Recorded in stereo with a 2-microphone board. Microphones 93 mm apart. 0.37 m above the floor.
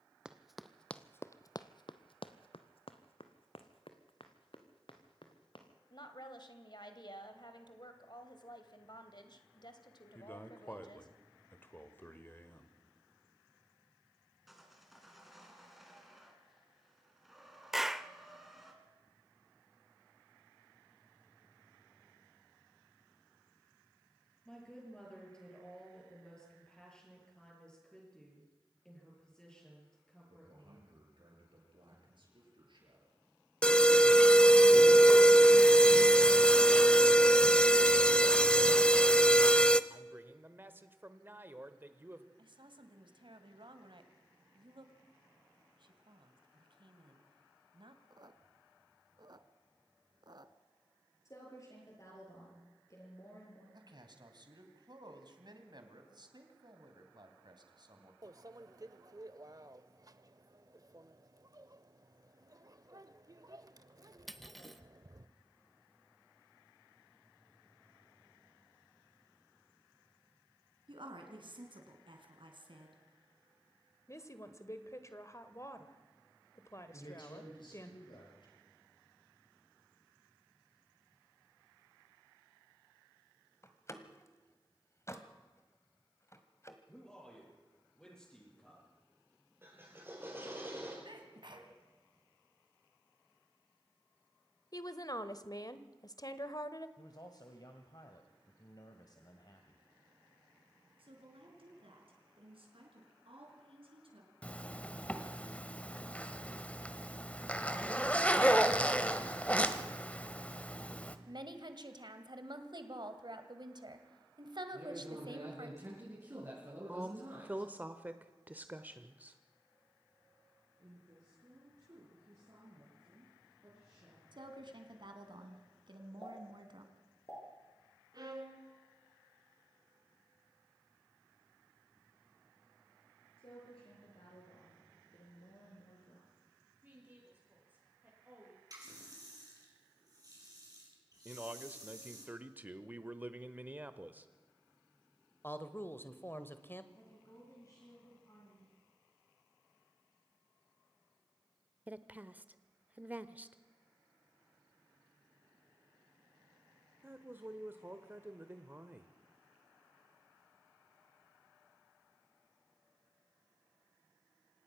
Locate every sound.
0.2 s running footsteps: 10° right (ahead or behind), 1.2 m; by 5.7 s 65° left (ahead or behind), 3.5 m
5.9 s a woman speaking: 55° left (ahead or behind), 2 m
10.2 s a man speaking: 25° left (ahead or behind), 1.4 m
14.5 s sawing: centre (ahead or behind), 3 m
17.7 s a clap: 5° right (ahead or behind), 0.7 m
24.4 s a woman speaking: 5° left (ahead or behind), 8.5 m
30.3 s a man speaking: 60° right (ahead or behind), 7 m
33.6 s an alarm: 10° left (ahead or behind), 0.6 m
39.9 s a man speaking: 20° right (ahead or behind), 1.3 m
42.4 s a woman speaking: 60° right (ahead or behind), 2 m
48.1 s a squeak: 50° right (ahead or behind), 0.9 m
51.2 s a woman speaking: 35° left (ahead or behind), 8.5 m
53.7 s a man speaking: 50° right (ahead or behind), 2.5 m
58.2 s a microwave: 40° right (ahead or behind), 0.8 m
64.3 s cutlery clinking: centre (ahead or behind), 1.0 m
70.9 s a woman speaking: 65° right (ahead or behind), 3.5 m
74.1 s a woman speaking: 35° left (ahead or behind), 1.6 m
76.9 s a man speaking: 60° left (ahead or behind), 8 m
83.6 s a door slam: 30° left (ahead or behind), 1.5 m
86.9 s a man speaking: 15° left (ahead or behind), 7 m
89.6 s a drill: 25° right (ahead or behind), 5 m
91.0 s a sneeze: 55° right (ahead or behind), 3 m
94.7 s a woman speaking: 45° left (ahead or behind), 1.1 m
97.0 s a man speaking: 45° left (ahead or behind), 1.7 m
101.0 s a woman speaking: 75° right (ahead or behind), 5 m
104.4 s a zipper: 15° left (ahead or behind), 1.2 m
111.3 s a woman speaking: 55° right (ahead or behind), 1.8 m
114.7 s a man speaking: 30° right (ahead or behind), 6 m
116.9 s a woman speaking: 15° right (ahead or behind), 1.0 m
120.8 s a woman speaking: 35° right (ahead or behind), 5.5 m
124.3 s a woman speaking: 55° right (ahead or behind), 2.5 m
126.2 s a pop: 30° left (ahead or behind), 6.5 m
128.1 s a violin: 45° right (ahead or behind), 3 m
133.4 s a woman speaking: 80° left, 6 m
136.8 s a woman speaking: 20° right (ahead or behind), 8 m
138.7 s a running tap: 40° right (ahead or behind), 6 m
141.2 s a man speaking: 20° right (ahead or behind), 1.0 m
145.4 s a man speaking: 25° left (ahead or behind), 1.1 m
146.9 s a woman speaking: 35° left (ahead or behind), 4 m
151.9 s a woman speaking: 15° right (ahead or behind), 0.8 m
157.0 s a man speaking: 25° right (ahead or behind), 1.1 m